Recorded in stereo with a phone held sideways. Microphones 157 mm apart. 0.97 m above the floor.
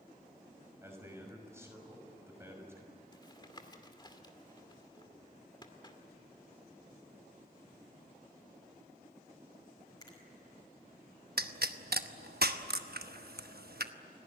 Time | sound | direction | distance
0.8 | a man speaking | 15° right (ahead or behind) | 6 m
3.1 | tapping | 30° left (ahead or behind) | 2 m
10.0 | a finger snap | 25° left (ahead or behind) | 5.5 m
11.4 | a pop | 75° right (ahead or behind) | 1.0 m